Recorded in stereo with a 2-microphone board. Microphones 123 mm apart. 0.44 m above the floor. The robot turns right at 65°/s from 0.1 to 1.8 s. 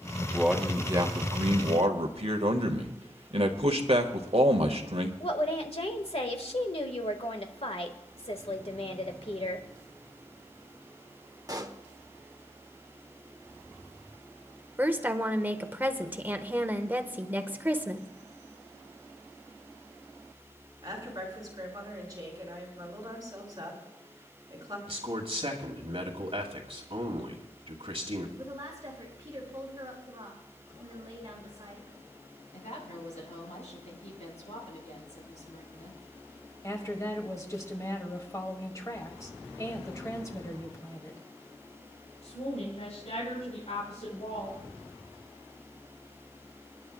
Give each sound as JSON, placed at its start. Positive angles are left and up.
{"t": 0.2, "sound": "a man speaking", "azimuth_deg": 170, "distance_m": 1.3}
{"t": 5.2, "sound": "a woman speaking", "side_deg": 55, "distance_m": 1.4}
{"t": 11.5, "sound": "a pop", "side_deg": -30, "distance_m": 0.8}
{"t": 14.8, "sound": "a woman speaking", "side_deg": -15, "distance_m": 1.1}
{"t": 20.8, "sound": "a woman speaking", "side_deg": -30, "distance_m": 4.5}
{"t": 24.9, "sound": "a man speaking", "side_deg": -50, "distance_m": 2.0}
{"t": 28.4, "sound": "a woman speaking", "side_deg": -30, "distance_m": 3.5}
{"t": 32.5, "sound": "a woman speaking", "side_deg": 70, "distance_m": 7.0}
{"t": 36.6, "sound": "a woman speaking", "side_deg": 25, "distance_m": 1.8}
{"t": 42.2, "sound": "a woman speaking", "side_deg": 70, "distance_m": 6.0}